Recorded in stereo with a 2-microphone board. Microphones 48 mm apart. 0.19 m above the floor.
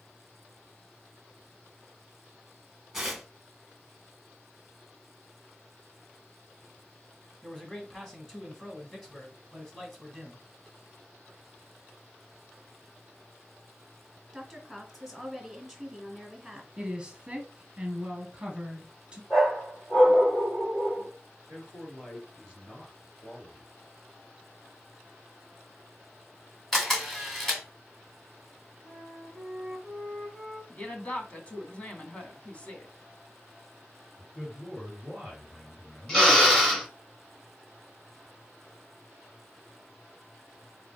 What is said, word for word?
There was a great passing to and fro in Vicksburg, but its lights were dim. Doctor Croft was already entreating on their behalf. It is thick and well covered. Therefore, light is not quality. Get a doctor to examine her, he said. Good Lord, why?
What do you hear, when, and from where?
2.9 s tearing paper: 5° right (ahead or behind), 1.2 m
7.4 s a man speaking: 5° left (ahead or behind), 1.6 m
14.3 s a woman speaking: centre (ahead or behind), 1.7 m
16.8 s a woman speaking: 20° right (ahead or behind), 1.5 m
19.3 s a dog barking: 10° left (ahead or behind), 2 m
21.5 s a man speaking: 20° left (ahead or behind), 2.5 m
26.7 s a camera shutter: 5° left (ahead or behind), 1.6 m
28.9 s a flute: 10° left (ahead or behind), 1.5 m
30.7 s a woman speaking: 25° left (ahead or behind), 1.1 m
34.2 s a man speaking: 35° left (ahead or behind), 3 m
36.1 s a drill: 15° left (ahead or behind), 2 m